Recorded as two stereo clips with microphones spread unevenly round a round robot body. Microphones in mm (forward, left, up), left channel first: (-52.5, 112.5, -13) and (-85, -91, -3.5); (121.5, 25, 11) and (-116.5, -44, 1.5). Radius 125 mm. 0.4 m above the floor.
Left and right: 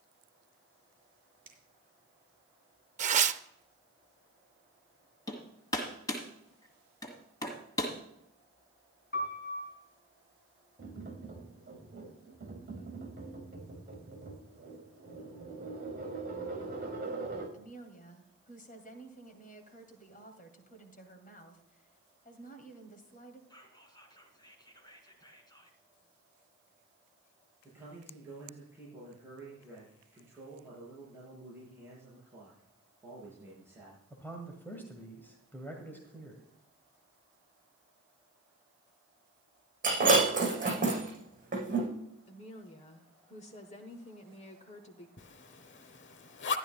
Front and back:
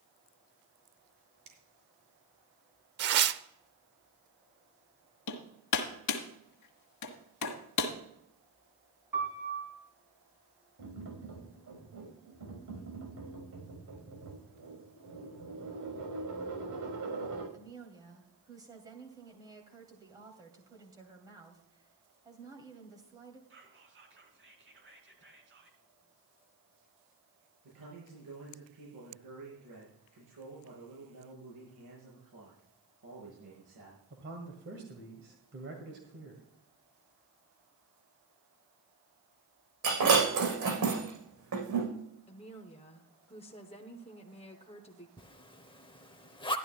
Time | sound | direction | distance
1.4 | a finger snap | 150° right | 4 m
3.0 | tearing paper | 145° right | 0.6 m
5.3 | hammering | 5° left | 1.3 m
9.1 | a piano | 115° left | 3.5 m
10.8 | tapping | 145° right | 6.5 m
17.5 | a woman speaking | 125° left | 2.5 m
23.5 | whispering | 150° left | 4 m
27.6 | a man speaking | straight behind | 6.5 m
34.1 | a man speaking | 160° left | 1.8 m
39.8 | breaking glass | 150° right | 7.5 m
42.3 | a woman speaking | 65° left | 0.9 m
45.2 | a zipper | 85° left | 0.9 m